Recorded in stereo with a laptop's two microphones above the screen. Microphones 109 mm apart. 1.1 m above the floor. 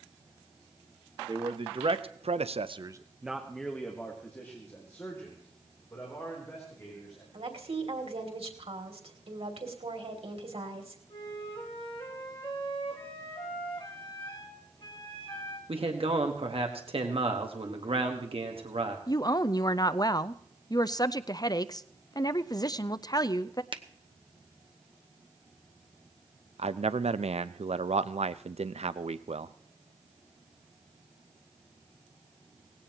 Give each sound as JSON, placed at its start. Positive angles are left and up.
{"t": 1.3, "sound": "a man speaking", "side_deg": -50, "distance_m": 1.5}
{"t": 7.3, "sound": "a woman speaking", "side_deg": -65, "distance_m": 2.5}
{"t": 11.1, "sound": "a flute", "side_deg": 50, "distance_m": 3.0}
{"t": 15.7, "sound": "a man speaking", "side_deg": -60, "distance_m": 1.4}
{"t": 19.1, "sound": "a woman speaking", "side_deg": 35, "distance_m": 0.6}
{"t": 23.7, "sound": "a finger snap", "side_deg": -50, "distance_m": 0.9}
{"t": 26.6, "sound": "a man speaking", "side_deg": -75, "distance_m": 0.6}